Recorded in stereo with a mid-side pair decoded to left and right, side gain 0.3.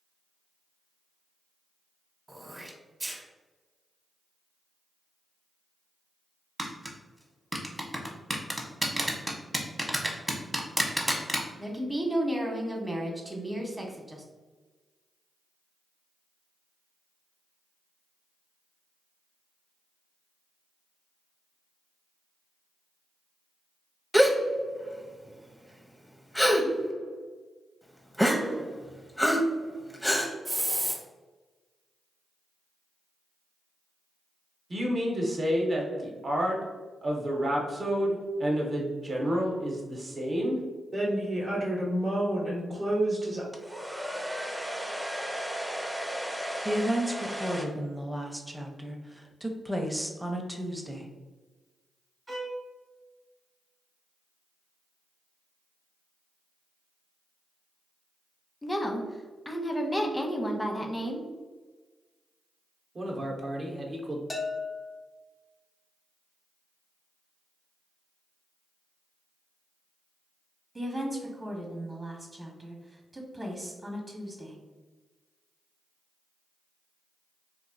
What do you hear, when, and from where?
2.3 s throat clearing: 25° right, 0.8 m
6.6 s tapping: 10° right, 0.9 m
11.6 s a woman speaking: 15° right, 1.0 m
24.1 s a gasp: 5° left, 0.7 m
30.4 s a hiss: 25° right, 0.8 m
34.7 s a man speaking: 45° right, 1.0 m
40.9 s a woman speaking: 35° right, 0.9 m
43.5 s a hair dryer: 10° right, 0.6 m
46.6 s a woman speaking: 5° right, 0.7 m
52.3 s a violin: 20° right, 1.2 m
58.6 s a woman speaking: 20° left, 0.7 m
63.0 s a man speaking: 45° right, 0.9 m
64.3 s a bell: 20° left, 0.6 m
70.8 s a woman speaking: 25° right, 1.2 m